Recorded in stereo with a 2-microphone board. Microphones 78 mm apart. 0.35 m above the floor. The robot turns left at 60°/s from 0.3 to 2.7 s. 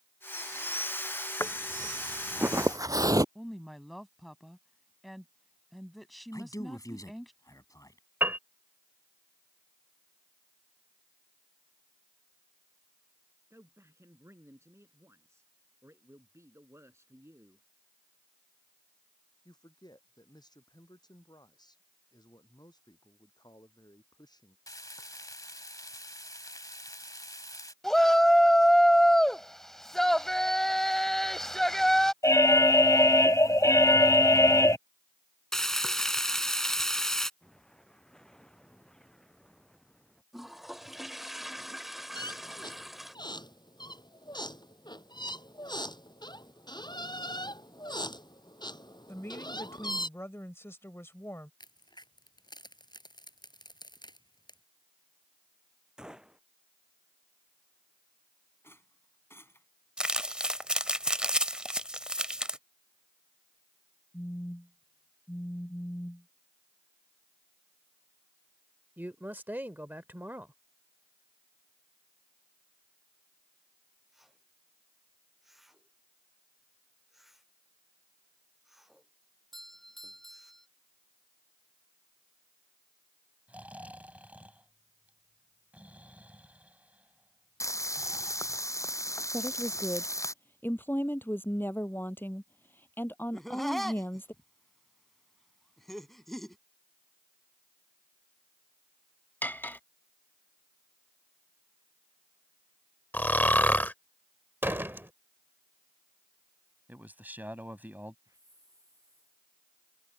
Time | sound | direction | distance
1.4 | footsteps | 40° left (ahead or behind) | ?
3.4 | a woman speaking | centre (ahead or behind) | ?
6.3 | a man speaking | 50° left (ahead or behind) | ?
8.2 | a piano | 25° right (ahead or behind) | ?
13.5 | a man speaking | 35° right (ahead or behind) | ?
19.4 | a man speaking | 60° left (ahead or behind) | ?
24.7 | frying | 50° left (ahead or behind) | ?
27.8 | a shout | 5° left (ahead or behind) | ?
32.2 | an alarm | 45° left (ahead or behind) | ?
35.5 | frying | 5° left (ahead or behind) | ?
37.4 | an explosion | 10° left (ahead or behind) | ?
40.3 | a toilet flushing | 5° right (ahead or behind) | ?
42.1 | a squeak | 65° left (ahead or behind) | ?
49.1 | a woman speaking | 30° left (ahead or behind) | ?
51.6 | a crack | 65° left (ahead or behind) | ?
56.0 | a gunshot | 10° right (ahead or behind) | ?
58.6 | a rattle | 30° left (ahead or behind) | ?
60.0 | crumpling | 10° right (ahead or behind) | ?
64.1 | a phone buzzing | 35° left (ahead or behind) | ?
69.0 | a man speaking | 25° right (ahead or behind) | ?
74.1 | a whoosh | centre (ahead or behind) | ?
79.5 | a doorbell | 5° left (ahead or behind) | ?
83.5 | snoring | 20° right (ahead or behind) | ?
87.6 | frying | 40° left (ahead or behind) | ?
89.3 | a woman speaking | 25° left (ahead or behind) | ?
93.3 | laughter | 5° left (ahead or behind) | ?
99.4 | cutlery clinking | 25° left (ahead or behind) | ?
103.1 | snoring | 25° left (ahead or behind) | ?
104.6 | a door slam | 30° right (ahead or behind) | ?
106.9 | a man speaking | 20° right (ahead or behind) | ?
108.2 | a hiss | 45° right (ahead or behind) | ?